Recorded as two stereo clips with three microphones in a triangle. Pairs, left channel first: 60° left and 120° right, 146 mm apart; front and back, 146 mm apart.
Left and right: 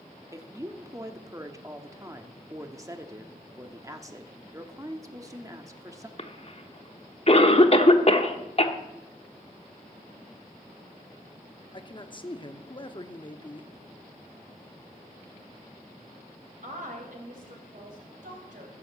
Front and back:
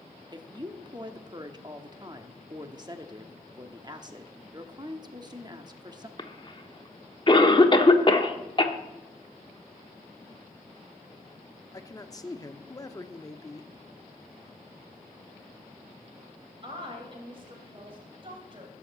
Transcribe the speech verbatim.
If you employ the purge all the time, or the sedative, or the acid, your clients will soon ask for something. I cannot see him, whoever he may be. I am Mister Hill's doctor.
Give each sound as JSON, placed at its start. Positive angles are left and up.
{"t": 0.3, "sound": "a woman speaking", "azimuth_deg": -160, "distance_m": 1.0}
{"t": 6.2, "sound": "a cough", "azimuth_deg": 40, "distance_m": 1.3}
{"t": 11.7, "sound": "a man speaking", "azimuth_deg": 45, "distance_m": 0.8}
{"t": 16.6, "sound": "a woman speaking", "azimuth_deg": -130, "distance_m": 3.0}